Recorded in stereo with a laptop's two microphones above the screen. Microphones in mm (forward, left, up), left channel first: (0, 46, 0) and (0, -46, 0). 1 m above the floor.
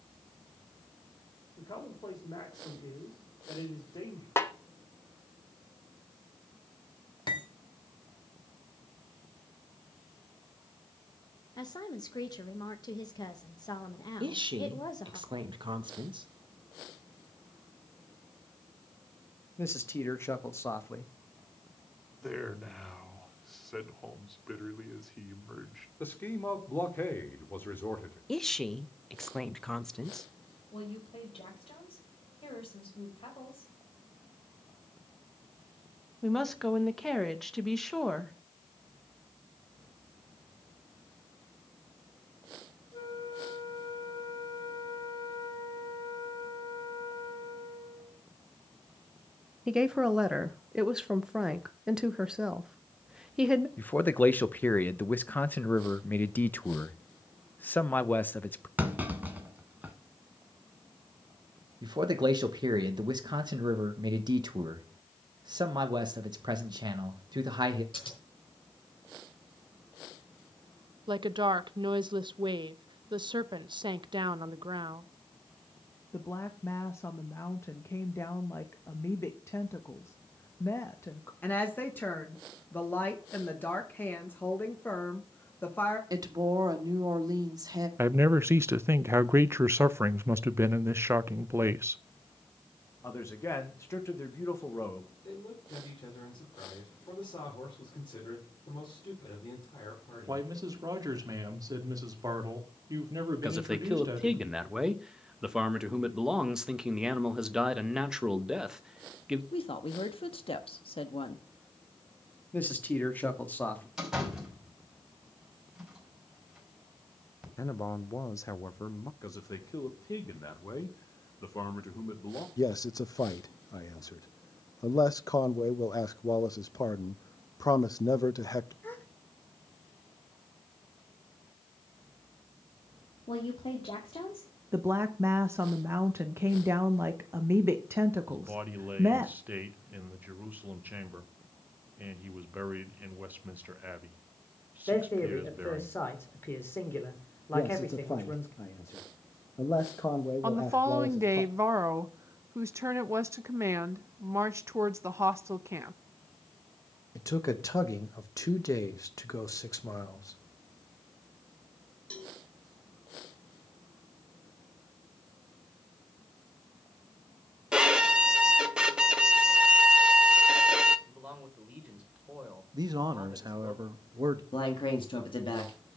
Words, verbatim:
The commonplace maxim is that it is dangerous. As Simon Screecher remarked to his cousin, Solomon Owl, "Is she?" it was a exclaimed Constance. Missus Teeter chuckled softly. "There now," said Holmes bitterly as he emerged. "The scheme of blockade was resorted to." "Is she?" exclaimed Constance. "Will you play jackstones? Here are some smooth pebbles." "We must go in the carriage, to be sure." He gave her a letter. It was from Frank, and to herself. He had... Before the glacial period, the Wisconsin River made a detour, some mile west of its... Before the glacial period, the Wisconsin River made a detour, some mile west of its present channel, through the high hills. Like a dark, noiseless wave, the serpent sank down on the ground. The black mass on the mountain came down like amoebic tentacles, met and... And as they turned, the light and the dark hands holding firm, the fire... It bore a New Orleans head. I've never ceased to think how great your sufferings must have been in this shocking place. Others again, stripped of their beautiful robe. They looked at each other in surprise, for the Sawhorse was considered the most stupid of the entire party. "Why, Missus Rogers, ma'am," said Missus Bartle, "you've never been Because if they kill a pig in that way, the farmer to whom it belongs, thinking the animal has died a natural death, give..." "We thought we heard footsteps," said one. Missus Teeter chuckled softly. Hennebon was, however, much... "Because if they kill a pig in that way, the farmer to whom it belongs..." "Yes, it's a fight," I answered. "Unless Conway will ask Wallace's pardon, promise never to hect..." "Will you play jackstones?" The black mass on the mountain came down like amoebic tentacles. The body lay met. in state in the Jerusalem chamber, and he was buried in Westminster Abbey. Their theory at first sight appears singular, like yes, everything which runs... I answered. Unless Conway will On the following day, Varro, whose turn it was to command, marched towards the hostile camp. It took a tugging of two days to go six miles. These honors, however, were... Blind Crane stormed at the back.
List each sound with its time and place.
1.6 s a man speaking: 50° left (ahead or behind), 3.5 m
4.4 s a snare drum: 30° left (ahead or behind), 1.2 m
7.3 s cutlery clinking: 55° left (ahead or behind), 1.2 m
11.6 s a woman speaking: 45° left (ahead or behind), 1.2 m
14.2 s a woman speaking: 60° right (ahead or behind), 1.2 m
19.6 s a man speaking: 30° left (ahead or behind), 1.2 m
22.2 s a man speaking: centre (ahead or behind), 1.9 m
26.0 s a man speaking: 20° left (ahead or behind), 2.5 m
28.3 s a woman speaking: 5° left (ahead or behind), 0.8 m
30.7 s a woman speaking: 85° left, 4.5 m
36.2 s a woman speaking: 5° left (ahead or behind), 0.9 m
42.9 s a flute: 50° left (ahead or behind), 3.5 m
49.7 s a woman speaking: 5° right (ahead or behind), 0.6 m
53.8 s a man speaking: 20° left (ahead or behind), 0.7 m
58.8 s a clunk: 20° right (ahead or behind), 1.8 m
61.8 s a man speaking: 50° right (ahead or behind), 1.1 m
67.9 s scissors: 70° left (ahead or behind), 4.5 m
71.1 s a woman speaking: 55° right (ahead or behind), 0.6 m
76.1 s a woman speaking: 30° left (ahead or behind), 0.7 m
81.4 s a woman speaking: 20° left (ahead or behind), 1.1 m
86.1 s a woman speaking: 45° right (ahead or behind), 2.0 m
88.0 s a man speaking: 30° right (ahead or behind), 0.5 m
93.0 s a man speaking: 30° left (ahead or behind), 1.1 m
95.2 s a man speaking: 60° left (ahead or behind), 3.5 m
100.3 s a man speaking: 40° right (ahead or behind), 2.5 m
103.4 s a man speaking: 5° right (ahead or behind), 0.8 m
109.5 s a woman speaking: 80° left, 1.1 m
112.5 s a man speaking: 20° left (ahead or behind), 1.4 m
114.0 s a door slam: 5° right (ahead or behind), 4 m
117.6 s a man speaking: 35° left (ahead or behind), 0.6 m
119.2 s a man speaking: 40° left (ahead or behind), 1.1 m
122.6 s a man speaking: 40° left (ahead or behind), 0.6 m
128.8 s a gasp: 20° left (ahead or behind), 1.4 m
133.3 s a woman speaking: 80° left, 2 m
134.7 s a woman speaking: 25° right (ahead or behind), 0.6 m
138.3 s a man speaking: 20° right (ahead or behind), 1.0 m
144.9 s a man speaking: 25° left (ahead or behind), 3 m
147.5 s a man speaking: 30° left (ahead or behind), 1.1 m
150.4 s a woman speaking: 30° right (ahead or behind), 0.8 m
157.2 s a man speaking: 35° left (ahead or behind), 1.2 m
162.1 s a cowbell: 15° left (ahead or behind), 1.9 m
167.7 s a violin: 10° right (ahead or behind), 1.0 m
171.1 s a man speaking: 15° right (ahead or behind), 3.5 m
172.7 s a man speaking: 45° right (ahead or behind), 1.1 m
174.5 s a man speaking: 60° left (ahead or behind), 1.3 m